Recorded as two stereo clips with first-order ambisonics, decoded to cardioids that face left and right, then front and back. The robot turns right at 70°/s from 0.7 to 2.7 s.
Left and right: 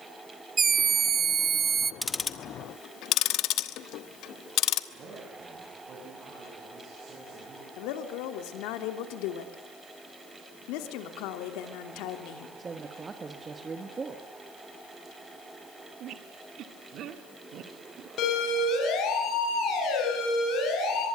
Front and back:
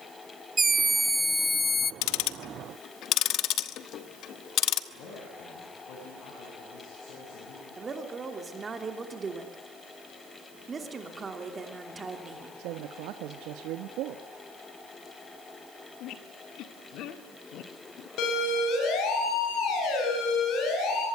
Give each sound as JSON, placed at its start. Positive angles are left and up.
{"t": 0.6, "sound": "a scream", "azimuth_deg": -125, "distance_m": 0.7}
{"t": 2.0, "sound": "ticking", "azimuth_deg": 0, "distance_m": 1.1}
{"t": 4.9, "sound": "a man speaking", "azimuth_deg": -30, "distance_m": 6.5}
{"t": 7.8, "sound": "a woman speaking", "azimuth_deg": 110, "distance_m": 3.0}
{"t": 12.6, "sound": "a man speaking", "azimuth_deg": -160, "distance_m": 1.3}
{"t": 16.0, "sound": "a squeak", "azimuth_deg": -40, "distance_m": 1.7}
{"t": 18.2, "sound": "a siren", "azimuth_deg": 40, "distance_m": 6.0}